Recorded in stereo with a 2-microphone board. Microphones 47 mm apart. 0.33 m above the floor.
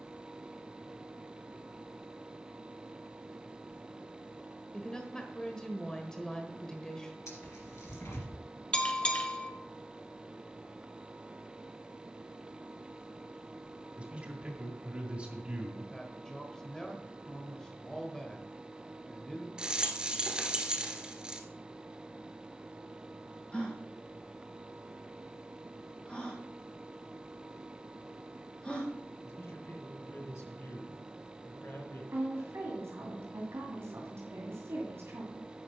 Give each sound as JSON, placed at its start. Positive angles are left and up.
{"t": 4.7, "sound": "a woman speaking", "side_deg": 15, "distance_m": 1.4}
{"t": 7.3, "sound": "tearing paper", "side_deg": 75, "distance_m": 2.5}
{"t": 8.7, "sound": "a bell", "side_deg": 20, "distance_m": 1.2}
{"t": 14.0, "sound": "a man speaking", "side_deg": -25, "distance_m": 1.6}
{"t": 15.9, "sound": "a man speaking", "side_deg": 15, "distance_m": 1.6}
{"t": 19.6, "sound": "a rattle", "side_deg": -20, "distance_m": 1.2}
{"t": 23.5, "sound": "a gasp", "side_deg": 20, "distance_m": 3.0}
{"t": 29.2, "sound": "a man speaking", "side_deg": 65, "distance_m": 3.5}
{"t": 32.1, "sound": "a woman speaking", "side_deg": -65, "distance_m": 2.5}